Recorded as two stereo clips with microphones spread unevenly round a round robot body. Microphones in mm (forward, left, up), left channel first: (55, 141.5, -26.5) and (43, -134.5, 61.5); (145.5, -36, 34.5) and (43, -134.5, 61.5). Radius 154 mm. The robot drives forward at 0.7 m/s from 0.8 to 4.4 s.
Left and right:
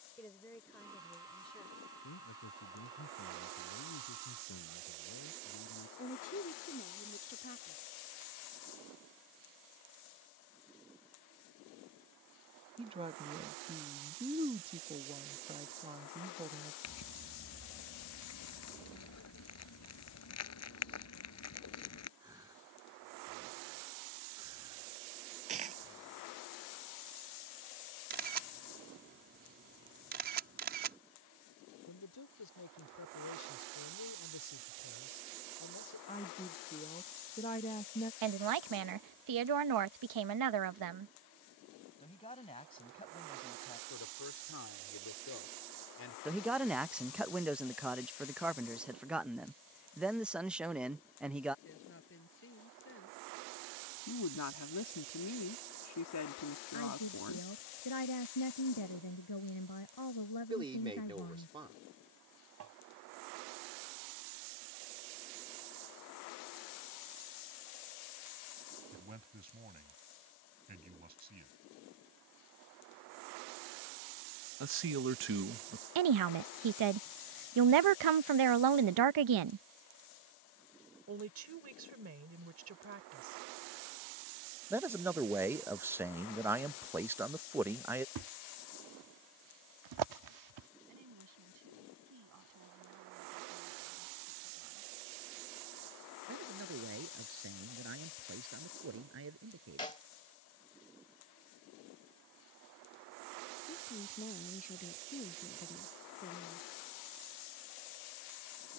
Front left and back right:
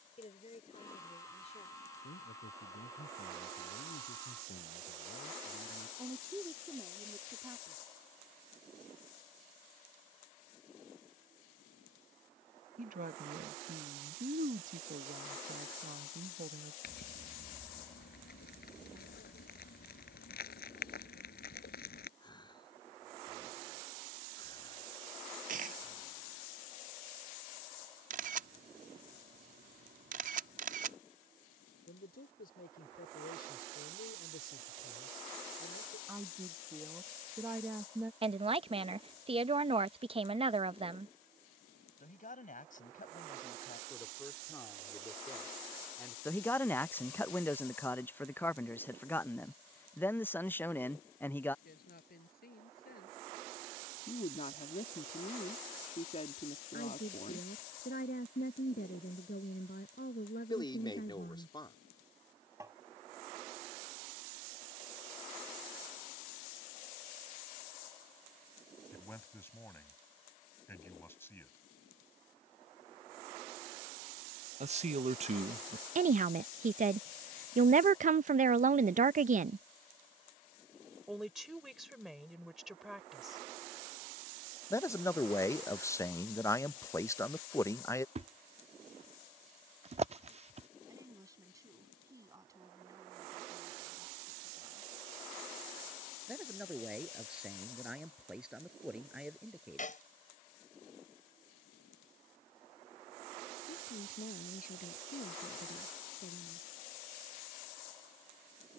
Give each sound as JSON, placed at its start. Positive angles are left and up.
{"t": 0.2, "sound": "a woman speaking", "azimuth_deg": 5}
{"t": 2.0, "sound": "a man speaking", "azimuth_deg": 55}
{"t": 6.0, "sound": "a woman speaking", "azimuth_deg": 145}
{"t": 12.8, "sound": "a woman speaking", "azimuth_deg": -175}
{"t": 16.8, "sound": "crumpling", "azimuth_deg": 55}
{"t": 22.2, "sound": "a gasp", "azimuth_deg": -15}
{"t": 25.5, "sound": "a dropped coin", "azimuth_deg": -150}
{"t": 28.1, "sound": "a camera shutter", "azimuth_deg": -140}
{"t": 31.9, "sound": "a man speaking", "azimuth_deg": 70}
{"t": 36.1, "sound": "a woman speaking", "azimuth_deg": 140}
{"t": 38.2, "sound": "a woman speaking", "azimuth_deg": -85}
{"t": 42.0, "sound": "a man speaking", "azimuth_deg": 20}
{"t": 43.9, "sound": "a man speaking", "azimuth_deg": 125}
{"t": 46.2, "sound": "a man speaking", "azimuth_deg": 35}
{"t": 51.6, "sound": "a woman speaking", "azimuth_deg": 40}
{"t": 54.1, "sound": "a woman speaking", "azimuth_deg": 95}
{"t": 56.7, "sound": "a woman speaking", "azimuth_deg": 95}
{"t": 60.5, "sound": "a man speaking", "azimuth_deg": -15}
{"t": 62.6, "sound": "tapping", "azimuth_deg": -70}
{"t": 68.9, "sound": "a man speaking", "azimuth_deg": -30}
{"t": 74.6, "sound": "a man speaking", "azimuth_deg": -140}
{"t": 76.0, "sound": "a woman speaking", "azimuth_deg": -105}
{"t": 81.1, "sound": "a woman speaking", "azimuth_deg": -50}
{"t": 84.7, "sound": "a man speaking", "azimuth_deg": 10}
{"t": 88.2, "sound": "a thud", "azimuth_deg": -95}
{"t": 90.9, "sound": "a woman speaking", "azimuth_deg": -70}
{"t": 96.3, "sound": "a man speaking", "azimuth_deg": -55}
{"t": 99.8, "sound": "a snare drum", "azimuth_deg": 15}
{"t": 103.7, "sound": "a woman speaking", "azimuth_deg": 25}